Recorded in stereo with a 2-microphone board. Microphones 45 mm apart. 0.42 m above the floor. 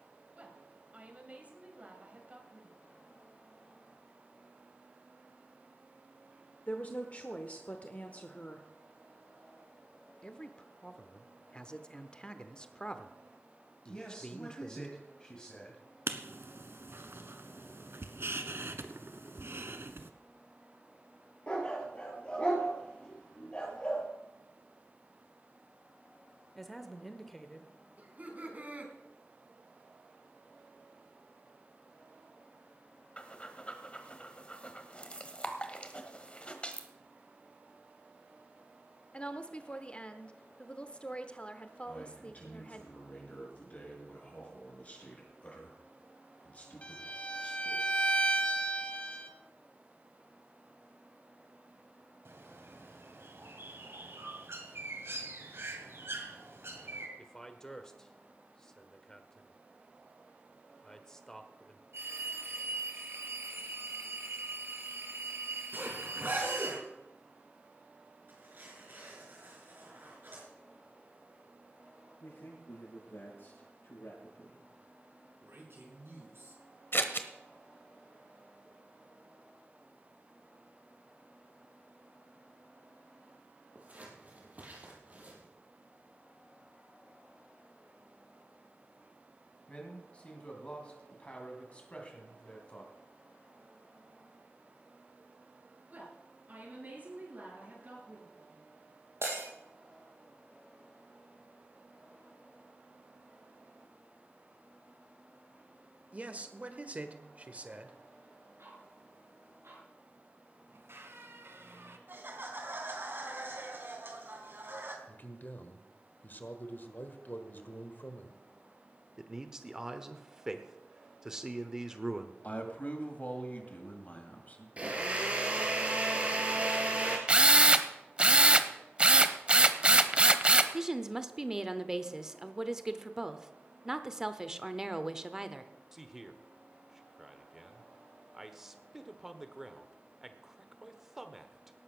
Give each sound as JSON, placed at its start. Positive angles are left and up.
{"t": 0.3, "sound": "a woman speaking", "side_deg": -30, "distance_m": 2.5}
{"t": 6.7, "sound": "a woman speaking", "side_deg": 35, "distance_m": 1.0}
{"t": 10.2, "sound": "a man speaking", "side_deg": 20, "distance_m": 0.7}
{"t": 13.9, "sound": "a man speaking", "side_deg": 20, "distance_m": 2.0}
{"t": 16.1, "sound": "writing", "side_deg": -65, "distance_m": 0.9}
{"t": 21.5, "sound": "a dog barking", "side_deg": 25, "distance_m": 3.5}
{"t": 26.6, "sound": "a woman speaking", "side_deg": 5, "distance_m": 1.0}
{"t": 28.0, "sound": "laughter", "side_deg": -35, "distance_m": 3.5}
{"t": 33.2, "sound": "breathing", "side_deg": 25, "distance_m": 1.3}
{"t": 39.1, "sound": "a woman speaking", "side_deg": 25, "distance_m": 0.9}
{"t": 41.9, "sound": "a man speaking", "side_deg": 35, "distance_m": 5.5}
{"t": 46.8, "sound": "a violin", "side_deg": 30, "distance_m": 2.5}
{"t": 52.2, "sound": "a bird", "side_deg": -70, "distance_m": 1.8}
{"t": 57.2, "sound": "a man speaking", "side_deg": 15, "distance_m": 1.4}
{"t": 61.9, "sound": "a phone ringing", "side_deg": -80, "distance_m": 4.0}
{"t": 65.7, "sound": "a zipper", "side_deg": -50, "distance_m": 4.5}
{"t": 72.2, "sound": "a man speaking", "side_deg": 65, "distance_m": 7.5}
{"t": 75.4, "sound": "a man speaking", "side_deg": -65, "distance_m": 6.0}
{"t": 76.9, "sound": "scissors", "side_deg": 60, "distance_m": 1.1}
{"t": 83.8, "sound": "scissors", "side_deg": -35, "distance_m": 3.5}
{"t": 89.7, "sound": "a man speaking", "side_deg": 30, "distance_m": 3.5}
{"t": 95.9, "sound": "a woman speaking", "side_deg": -40, "distance_m": 8.0}
{"t": 99.2, "sound": "breaking glass", "side_deg": -75, "distance_m": 4.5}
{"t": 106.1, "sound": "a man speaking", "side_deg": -30, "distance_m": 1.3}
{"t": 108.6, "sound": "ticking", "side_deg": -70, "distance_m": 6.5}
{"t": 110.7, "sound": "a squeak", "side_deg": -70, "distance_m": 1.6}
{"t": 112.1, "sound": "laughter", "side_deg": -55, "distance_m": 3.0}
{"t": 115.1, "sound": "a man speaking", "side_deg": 45, "distance_m": 1.4}
{"t": 119.2, "sound": "a man speaking", "side_deg": -15, "distance_m": 0.9}
{"t": 122.4, "sound": "a man speaking", "side_deg": 35, "distance_m": 2.0}
{"t": 124.8, "sound": "a blender", "side_deg": -30, "distance_m": 2.5}
{"t": 127.3, "sound": "a drill", "side_deg": -25, "distance_m": 0.8}
{"t": 130.7, "sound": "a woman speaking", "side_deg": -15, "distance_m": 0.9}
{"t": 135.9, "sound": "a man speaking", "side_deg": -10, "distance_m": 1.1}